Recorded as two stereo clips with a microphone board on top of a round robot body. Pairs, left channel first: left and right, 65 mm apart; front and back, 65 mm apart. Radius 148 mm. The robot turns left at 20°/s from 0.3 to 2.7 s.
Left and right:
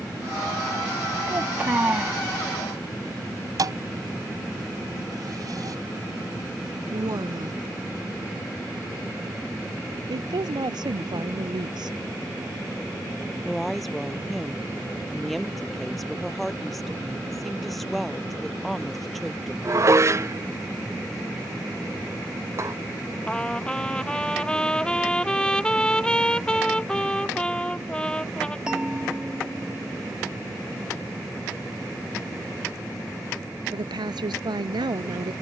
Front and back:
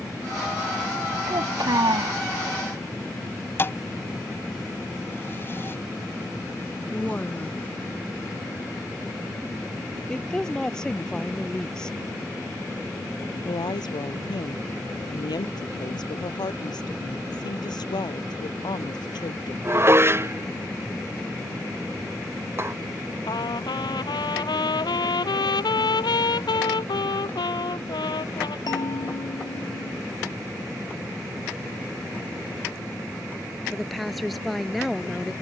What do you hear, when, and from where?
1.3 s a child speaking: 150° right; by 2.2 s 170° right
3.6 s a thud: 60° right
6.9 s a woman speaking: 70° right
10.1 s a woman speaking: 80° right
13.4 s a woman speaking: straight ahead
19.6 s dishes clattering: 130° right
23.3 s a trumpet: 10° left
28.7 s a bell: 10° right
33.7 s a woman speaking: 90° right